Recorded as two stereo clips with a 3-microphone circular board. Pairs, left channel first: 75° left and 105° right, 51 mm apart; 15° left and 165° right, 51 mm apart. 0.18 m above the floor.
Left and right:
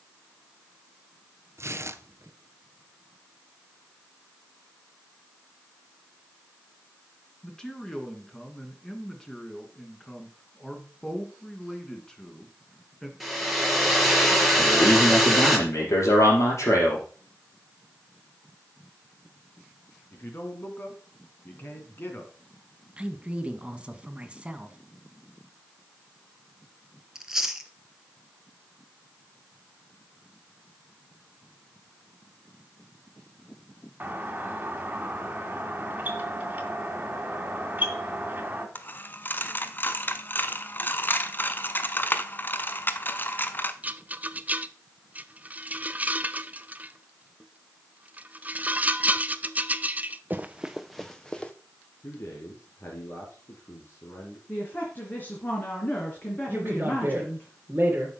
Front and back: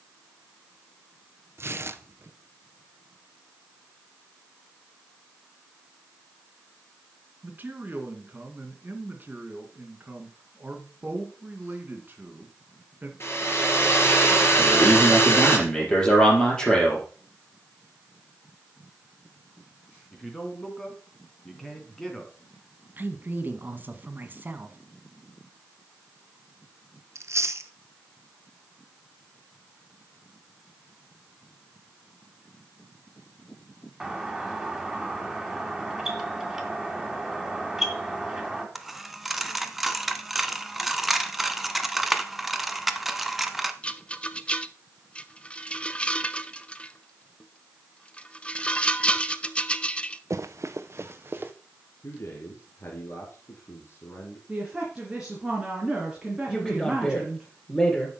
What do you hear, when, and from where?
1.6 s tearing paper: 130° right, 0.7 m
7.4 s a man speaking: 155° left, 2 m
13.2 s a hair dryer: 15° right, 3 m
14.6 s a man speaking: 90° left, 5 m
20.1 s a man speaking: 95° left, 2 m
23.0 s a woman speaking: 155° right, 1.3 m
27.1 s chewing: 175° left, 0.9 m
34.0 s a doorbell: 85° right, 2.5 m
38.8 s a dropped coin: 110° left, 0.9 m
43.8 s a rattle: 45° right, 0.5 m
50.3 s running footsteps: 155° right, 0.8 m; by 51.5 s 145° left, 1.4 m
52.0 s a man speaking: 50° left, 2.5 m
54.5 s a woman speaking: 125° left, 2 m
56.5 s a man speaking: 60° right, 3 m